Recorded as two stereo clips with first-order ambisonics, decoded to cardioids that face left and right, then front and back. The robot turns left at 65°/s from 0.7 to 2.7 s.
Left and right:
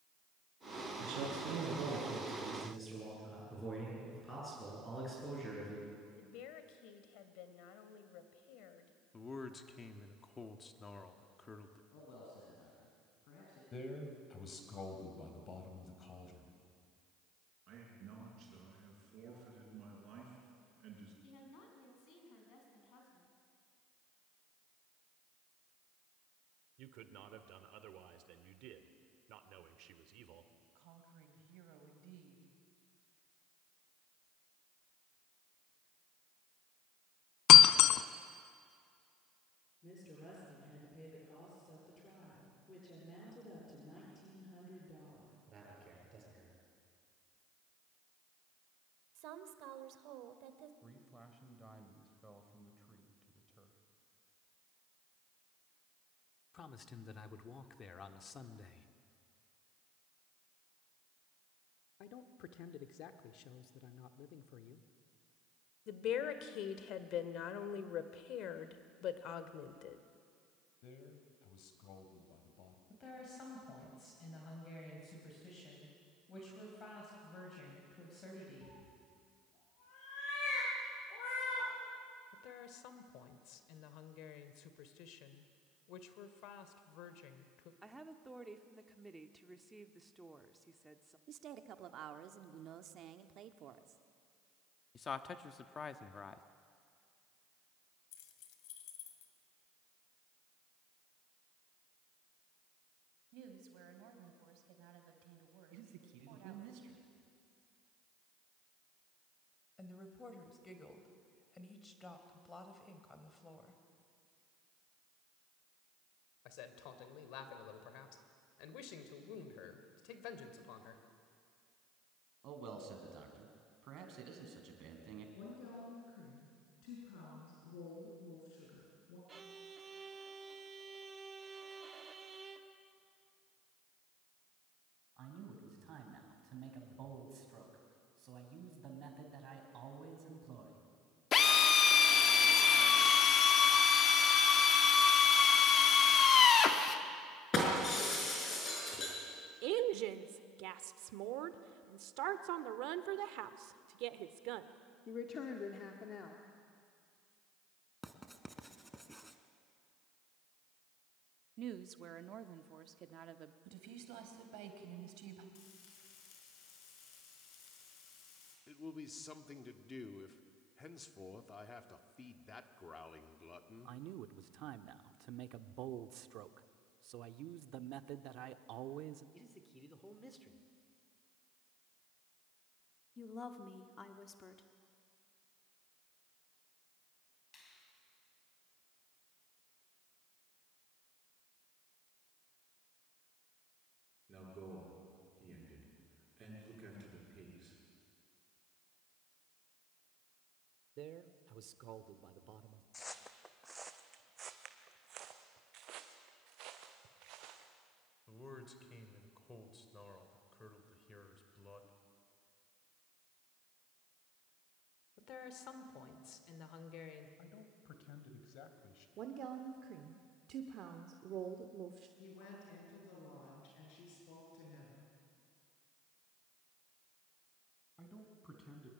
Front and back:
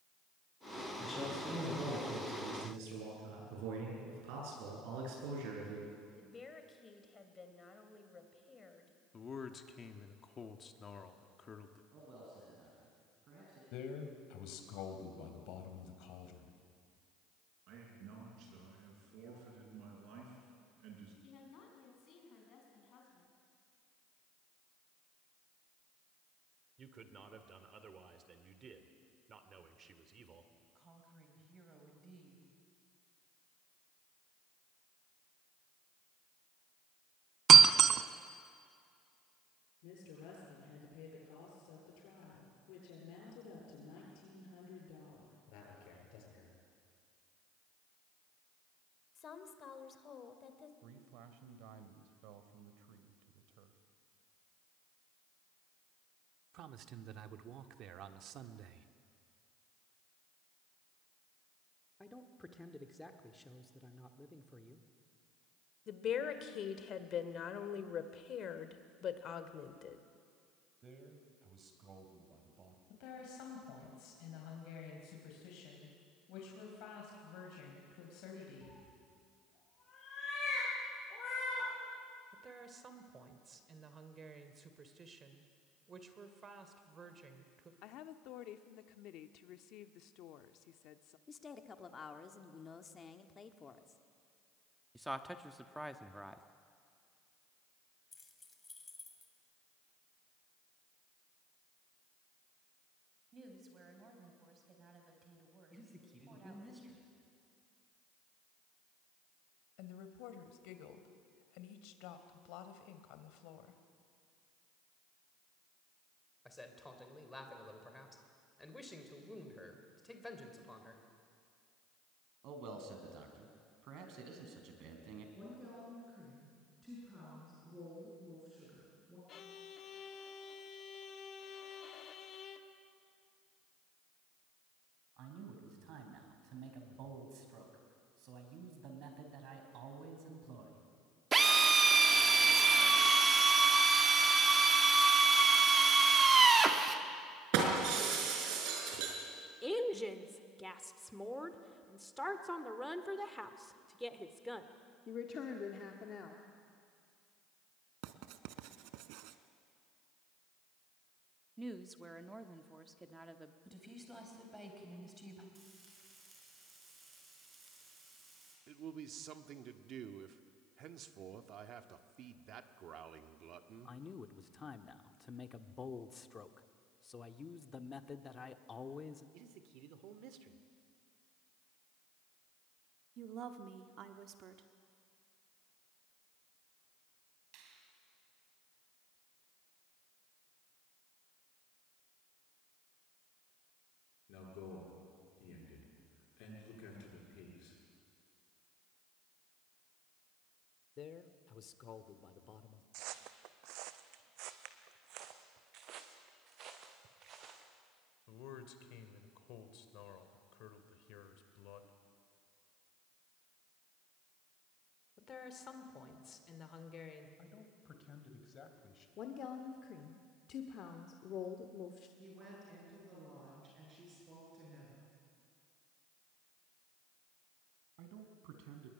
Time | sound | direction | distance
1.0 | a man speaking | 70° right | 9 m
6.2 | a woman speaking | 75° left | 2.5 m
9.1 | a man speaking | 40° left | 1.4 m
11.9 | a man speaking | 125° left | 5 m
13.7 | a man speaking | 25° left | 3.5 m
17.7 | a man speaking | 140° right | 8 m
21.2 | a woman speaking | 50° left | 5.5 m
26.8 | a man speaking | 120° right | 1.9 m
30.8 | a woman speaking | 110° right | 4 m
37.5 | breaking glass | 120° left | 1.0 m
39.8 | a woman speaking | 20° left | 9 m
45.5 | a man speaking | 25° right | 9.5 m
49.1 | a woman speaking | 60° right | 1.8 m
50.8 | a man speaking | 175° right | 2.5 m
56.5 | a man speaking | 150° left | 1.3 m
62.0 | a man speaking | 85° left | 1.3 m
65.9 | a woman speaking | 50° left | 1.6 m
70.8 | a man speaking | 115° left | 3.5 m
72.9 | a woman speaking | 25° left | 4 m
78.6 | a cat meowing | 65° left | 9 m
82.3 | a woman speaking | 115° left | 1.7 m
87.8 | a woman speaking | 5° right | 1.0 m
91.3 | a woman speaking | 60° right | 1.3 m
95.0 | a man speaking | 95° left | 0.7 m
98.1 | keys jangling | 80° left | 2 m
103.3 | a woman speaking | 115° right | 4 m
105.7 | a man speaking | 90° right | 4.5 m
109.8 | a woman speaking | 15° left | 2.5 m
116.5 | a man speaking | 85° left | 2.5 m
122.4 | a man speaking | 140° right | 4 m
125.3 | a woman speaking | 90° left | 6 m
129.3 | a violin | 30° right | 1.4 m
135.2 | a man speaking | 145° right | 4.5 m
141.3 | a drill | 120° left | 1.3 m
147.5 | breaking glass | 155° left | 5.5 m
149.6 | a woman speaking | 90° right | 1.3 m
155.1 | a woman speaking | 45° left | 1.4 m
158.0 | writing | straight behind | 1.2 m
161.6 | a woman speaking | 100° right | 1.0 m
163.7 | a woman speaking | 95° right | 3.5 m
165.6 | frying | 105° left | 5.5 m
168.7 | a man speaking | 155° left | 1.2 m
173.8 | a man speaking | 65° right | 1.0 m
179.3 | a man speaking | 175° left | 1.8 m
183.2 | a woman speaking | 150° left | 1.1 m
187.5 | a finger snap | 155° left | 4 m
194.3 | a man speaking | 25° right | 9.5 m
201.0 | a man speaking | 50° right | 1.3 m
202.9 | footsteps | 160° left | 1.3 m
208.3 | a man speaking | 15° left | 2.5 m
215.2 | a woman speaking | 60° left | 2 m
217.4 | a man speaking | 65° left | 2.5 m
219.2 | a woman speaking | 45° right | 1.3 m
222.2 | a woman speaking | 115° left | 9 m
228.0 | a man speaking | straight behind | 4 m